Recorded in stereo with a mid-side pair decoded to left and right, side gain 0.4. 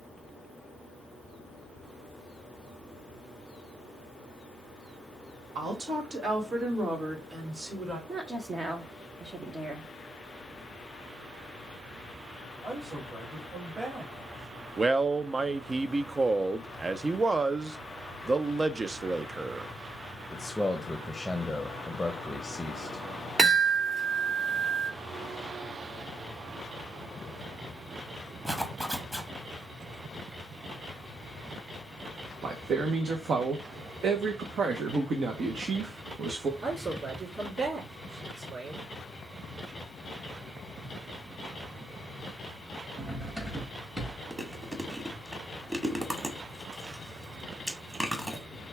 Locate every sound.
5.5 s a woman speaking: 70° right, 1.7 m; by 8.0 s 40° right, 2.5 m
8.1 s a woman speaking: 40° right, 1.0 m
12.6 s a man speaking: 30° right, 2.5 m
14.8 s a man speaking: 35° right, 0.5 m
20.3 s a man speaking: 10° left, 0.8 m
23.4 s a chime: 40° right, 2.5 m
28.4 s a zipper: 15° right, 1.4 m
32.4 s a man speaking: 55° right, 0.8 m
36.6 s a man speaking: 25° right, 3.5 m
43.0 s cutlery clinking: 20° right, 1.6 m
44.3 s chewing: 20° right, 1.8 m